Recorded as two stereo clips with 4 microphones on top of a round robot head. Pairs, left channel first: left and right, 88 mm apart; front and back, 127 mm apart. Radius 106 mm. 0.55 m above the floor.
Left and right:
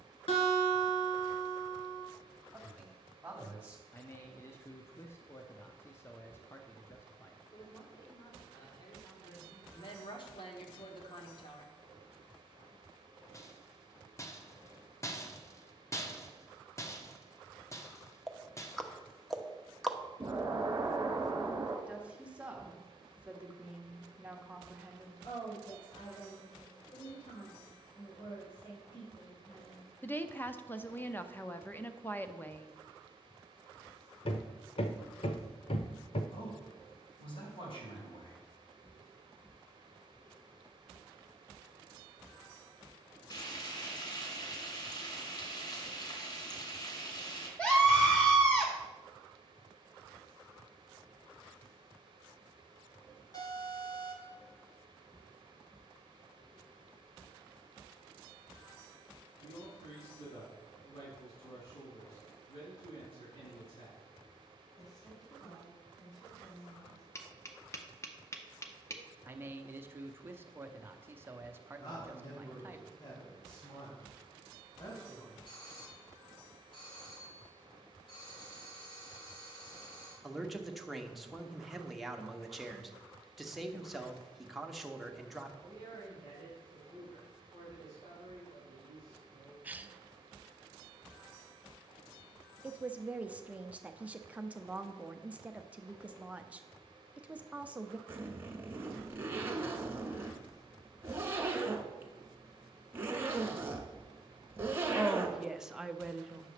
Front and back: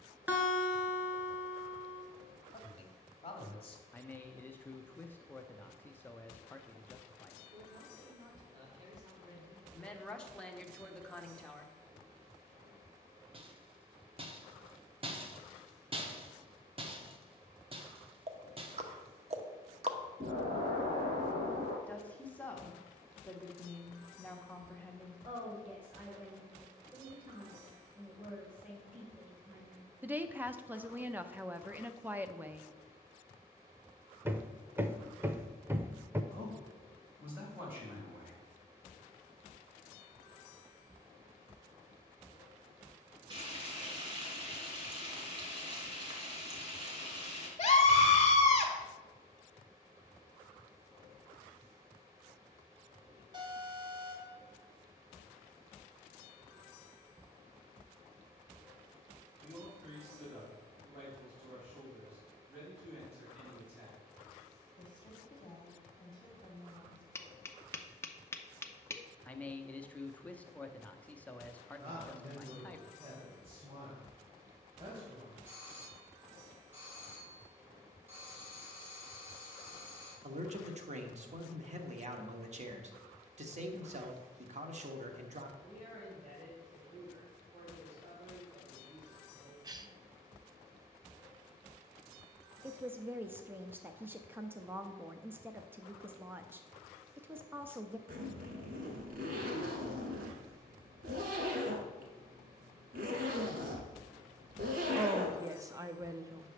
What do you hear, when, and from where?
0.3 s a guitar: 100° left, 1.5 m
2.5 s a man speaking: 20° right, 1.8 m
3.9 s a man speaking: 60° left, 0.7 m
7.5 s a man speaking: 125° left, 2.5 m
9.7 s a woman speaking: 80° left, 1.2 m
13.3 s a rattle: 140° left, 1.0 m
18.3 s ticking: 175° left, 0.9 m
20.2 s an explosion: 140° right, 1.2 m
21.9 s a woman speaking: 50° right, 1.2 m
25.2 s a woman speaking: 100° left, 3.5 m
30.0 s a woman speaking: 120° left, 0.6 m
34.2 s hammering: 105° left, 0.5 m
36.3 s a man speaking: 105° left, 3.5 m
43.3 s frying: 125° left, 3 m
47.6 s a scream: 20° left, 1.5 m
53.3 s an alarm: 125° left, 3.5 m
59.4 s a man speaking: 100° left, 4 m
64.8 s a woman speaking: 45° left, 1.8 m
67.2 s tapping: 55° left, 0.9 m
69.2 s a man speaking: 65° right, 0.7 m
71.8 s a man speaking: 120° left, 3.5 m
75.4 s a doorbell: 105° left, 3 m
80.2 s a man speaking: straight behind, 1.1 m
85.6 s a man speaking: 100° left, 3.5 m
89.6 s a cough: 150° right, 0.7 m
92.6 s a woman speaking: 135° right, 0.6 m
98.1 s a zipper: 155° right, 1.2 m
104.9 s a woman speaking: 165° right, 0.6 m